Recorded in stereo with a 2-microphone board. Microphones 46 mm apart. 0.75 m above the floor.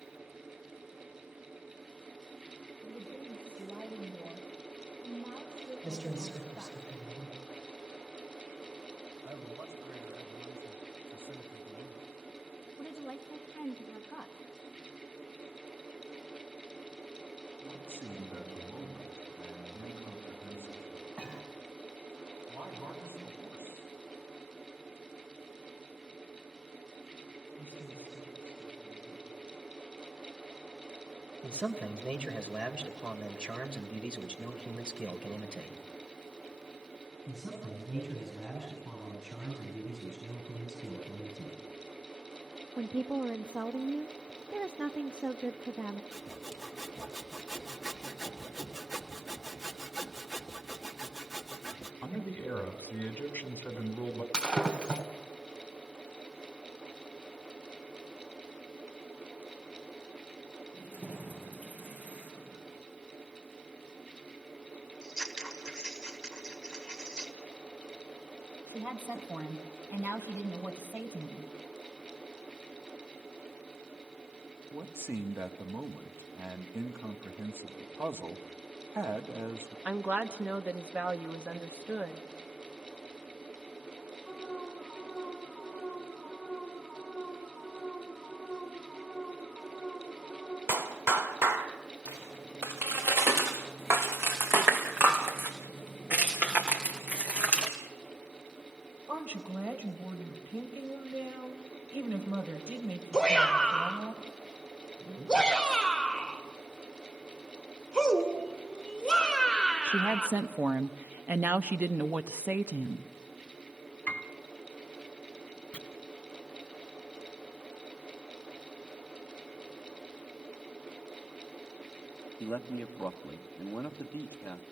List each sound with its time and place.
2.8 s a woman speaking: 25° right (ahead or behind), 3 m
5.8 s a man speaking: 15° right (ahead or behind), 8.5 m
9.2 s a man speaking: 75° right (ahead or behind), 4 m
12.8 s a woman speaking: 10° left (ahead or behind), 1.2 m
17.6 s a man speaking: 70° right (ahead or behind), 8.5 m
21.2 s a thud: 35° right (ahead or behind), 8 m
22.5 s a man speaking: 75° right (ahead or behind), 5 m
27.6 s a man speaking: 40° right (ahead or behind), 6.5 m
31.4 s a man speaking: 20° right (ahead or behind), 2.5 m
37.3 s a man speaking: 5° right (ahead or behind), 7 m
42.8 s a woman speaking: 20° right (ahead or behind), 0.6 m
46.1 s sawing: 10° left (ahead or behind), 1.6 m
52.0 s a man speaking: 40° left (ahead or behind), 1.6 m
54.3 s breaking glass: 15° left (ahead or behind), 3 m
60.7 s keys jangling: 50° right (ahead or behind), 9 m
65.0 s scissors: 10° right (ahead or behind), 4 m
68.7 s a woman speaking: 40° right (ahead or behind), 3.5 m
74.7 s a man speaking: 60° right (ahead or behind), 0.9 m
79.8 s a woman speaking: 35° right (ahead or behind), 0.8 m
84.2 s an alarm: centre (ahead or behind), 9.5 m
90.7 s a clap: 75° right (ahead or behind), 1.7 m
92.0 s footsteps: 75° right (ahead or behind), 5.5 m; by 97.7 s 25° right (ahead or behind), 3 m
99.1 s a woman speaking: 45° right (ahead or behind), 4 m
103.1 s a shout: 10° left (ahead or behind), 3 m
109.8 s a woman speaking: 35° right (ahead or behind), 0.6 m
114.1 s a piano: 30° left (ahead or behind), 1.6 m
115.7 s chopping: 25° left (ahead or behind), 2 m
122.4 s a man speaking: 50° left (ahead or behind), 0.8 m